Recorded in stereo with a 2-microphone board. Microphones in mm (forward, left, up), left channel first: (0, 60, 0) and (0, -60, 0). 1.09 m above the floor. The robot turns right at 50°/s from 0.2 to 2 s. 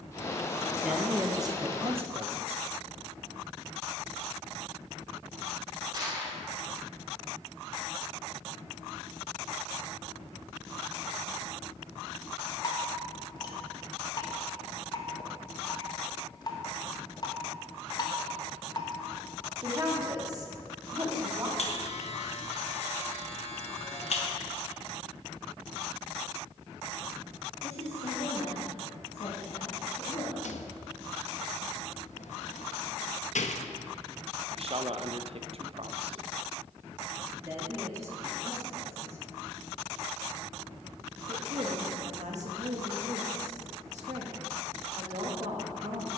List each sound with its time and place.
0.8 s a man speaking: 175° right, 0.9 m; by 2.6 s 115° right, 0.9 m
5.9 s crushing: 35° right (ahead or behind), 2.5 m
12.6 s dripping: 35° left (ahead or behind), 1.3 m
19.6 s a woman speaking: 35° right (ahead or behind), 2 m
21.6 s a buzzer: 65° left (ahead or behind), 1.3 m
27.6 s a woman speaking: 70° left (ahead or behind), 2.5 m
30.4 s a rattle: 80° left, 0.7 m
34.5 s a man speaking: 55° right (ahead or behind), 0.6 m
37.4 s a man speaking: 25° right (ahead or behind), 2.5 m
41.3 s a woman speaking: 70° right (ahead or behind), 1.8 m